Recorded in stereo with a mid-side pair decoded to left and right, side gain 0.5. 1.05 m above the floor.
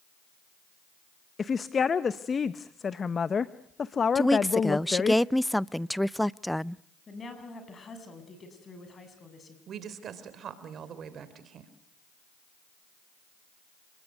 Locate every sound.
1.4 s a woman speaking: 35° left, 0.9 m
4.2 s a woman speaking: 5° left, 0.6 m
7.1 s a woman speaking: 35° left, 8 m
9.7 s a woman speaking: 55° right, 3.5 m